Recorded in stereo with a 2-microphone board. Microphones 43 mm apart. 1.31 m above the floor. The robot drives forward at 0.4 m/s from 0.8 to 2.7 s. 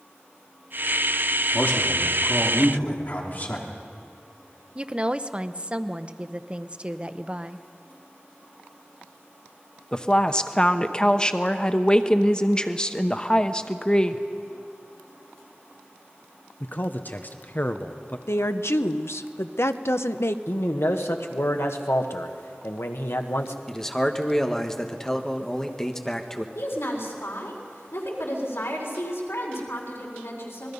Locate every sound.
1.5 s a man speaking: 50° left (ahead or behind), 2.5 m; by 3.7 s 45° left (ahead or behind), 2.5 m
4.8 s a woman speaking: 25° right (ahead or behind), 0.7 m
9.9 s a woman speaking: 20° left (ahead or behind), 0.9 m
16.6 s a man speaking: 45° left (ahead or behind), 0.8 m
18.3 s a woman speaking: 80° left, 0.7 m
20.5 s a man speaking: 80° left, 1.3 m
23.7 s a man speaking: 10° left (ahead or behind), 1.4 m
26.6 s a woman speaking: 90° left, 4.5 m